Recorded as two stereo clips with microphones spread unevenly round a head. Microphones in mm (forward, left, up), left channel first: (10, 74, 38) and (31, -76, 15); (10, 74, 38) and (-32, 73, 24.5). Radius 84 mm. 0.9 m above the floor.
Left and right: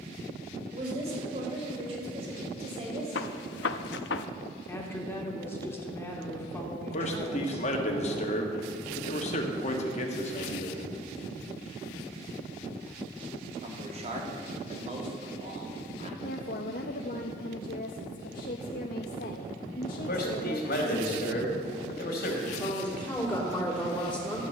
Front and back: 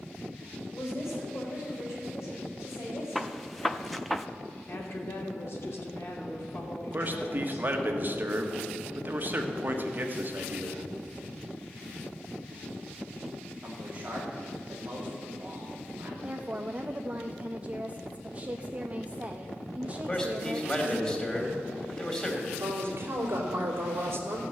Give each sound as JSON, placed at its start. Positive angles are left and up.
{"t": 0.7, "sound": "a woman speaking", "azimuth_deg": -30, "distance_m": 5.5}
{"t": 3.1, "sound": "a gunshot", "azimuth_deg": 90, "distance_m": 0.7}
{"t": 4.7, "sound": "a woman speaking", "azimuth_deg": 20, "distance_m": 2.5}
{"t": 6.9, "sound": "a man speaking", "azimuth_deg": 150, "distance_m": 1.6}
{"t": 13.6, "sound": "a man speaking", "azimuth_deg": -125, "distance_m": 2.5}
{"t": 16.2, "sound": "a woman speaking", "azimuth_deg": 135, "distance_m": 0.8}
{"t": 20.0, "sound": "a man speaking", "azimuth_deg": 70, "distance_m": 3.0}
{"t": 22.6, "sound": "a woman speaking", "azimuth_deg": 180, "distance_m": 3.0}